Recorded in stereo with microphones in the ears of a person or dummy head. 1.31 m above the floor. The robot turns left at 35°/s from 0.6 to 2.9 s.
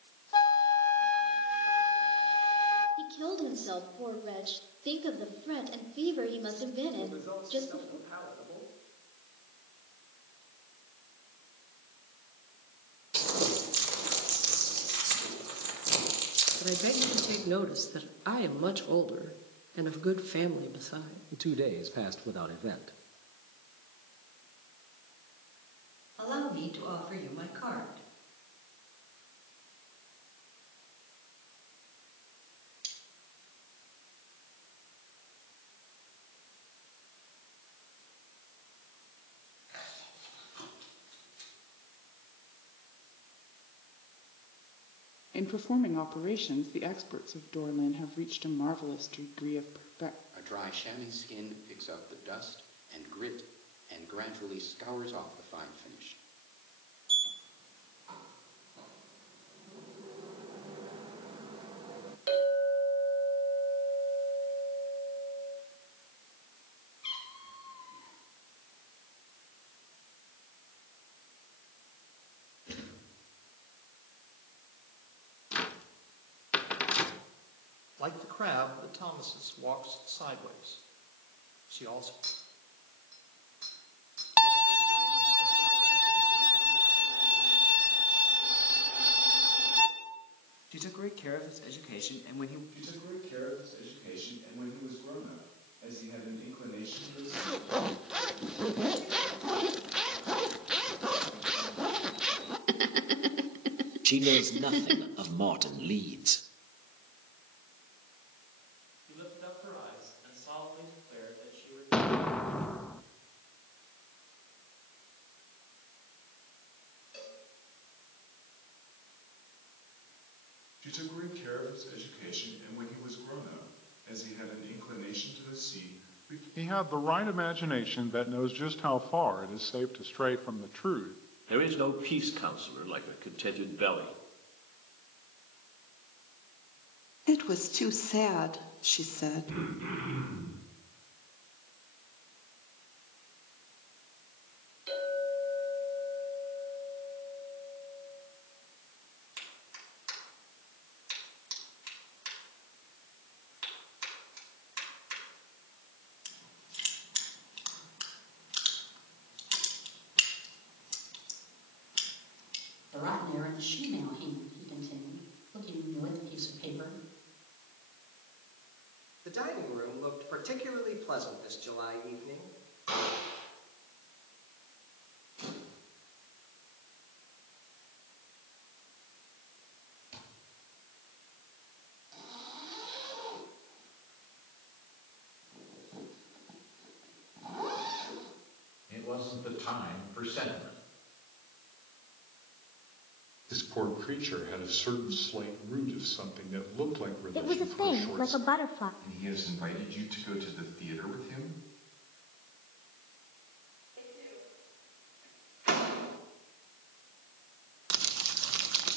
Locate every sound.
0.3 s a flute: 25° left, 1.0 m; by 2.9 s 55° right, 1.0 m
3.0 s a woman speaking: 30° right (ahead or behind), 2.5 m
7.0 s a woman speaking: 30° right (ahead or behind), 5 m
13.1 s crumpling: 65° right (ahead or behind), 4 m
16.6 s a woman speaking: 70° right (ahead or behind), 1.2 m
21.3 s a man speaking: 70° right (ahead or behind), 0.7 m
26.2 s a woman speaking: 75° right (ahead or behind), 6 m
32.8 s cutlery clinking: 60° right (ahead or behind), 4.5 m
39.7 s chewing: 60° right (ahead or behind), 5 m
45.3 s a woman speaking: 30° left (ahead or behind), 0.6 m
50.3 s a man speaking: 35° right (ahead or behind), 2.5 m
57.1 s a sliding door: 25° right (ahead or behind), 0.6 m
62.3 s a clink: 80° right, 4 m
67.0 s a cat meowing: 30° left (ahead or behind), 5.5 m
72.7 s a thud: 15° right (ahead or behind), 6.5 m
75.5 s a cupboard door: 5° left (ahead or behind), 0.8 m
78.0 s a man speaking: 45° right (ahead or behind), 1.9 m
82.2 s a clink: 70° right (ahead or behind), 3.5 m
84.4 s a violin: 5° right (ahead or behind), 1.8 m
90.7 s a man speaking: 60° left (ahead or behind), 1.3 m
92.7 s a man speaking: 55° right (ahead or behind), 5 m
96.9 s a zipper: 5° right (ahead or behind), 0.6 m
102.7 s laughter: 45° right (ahead or behind), 1.1 m
104.0 s a man speaking: 45° right (ahead or behind), 1.0 m
109.1 s a man speaking: 90° right, 9 m
111.9 s an explosion: 5° left (ahead or behind), 0.6 m
117.1 s a cowbell: centre (ahead or behind), 5.5 m
120.8 s a man speaking: 75° right (ahead or behind), 7.5 m
126.6 s a man speaking: 5° left (ahead or behind), 0.6 m
131.5 s a man speaking: 40° right (ahead or behind), 1.5 m
137.3 s a woman speaking: 45° left (ahead or behind), 0.8 m
139.5 s throat clearing: 80° right, 9 m
144.9 s a clink: 50° right (ahead or behind), 9 m
149.4 s a clap: 80° right, 8.5 m
156.2 s crushing: 35° right (ahead or behind), 3 m
162.9 s a woman speaking: 60° right (ahead or behind), 7 m
169.2 s a man speaking: 75° right (ahead or behind), 3.5 m
172.9 s a gunshot: 85° right, 9.5 m
175.4 s a camera shutter: 30° right (ahead or behind), 1.7 m
180.1 s a thud: 55° right (ahead or behind), 8.5 m
182.1 s a zipper: 25° right (ahead or behind), 4 m
188.9 s a man speaking: 10° left (ahead or behind), 5.5 m
193.5 s a man speaking: 25° right (ahead or behind), 3 m
197.3 s a woman speaking: 25° left (ahead or behind), 0.6 m
199.0 s a man speaking: 10° right (ahead or behind), 8 m
204.0 s a door slam: 50° right (ahead or behind), 2 m
207.9 s crumpling: 80° right, 0.9 m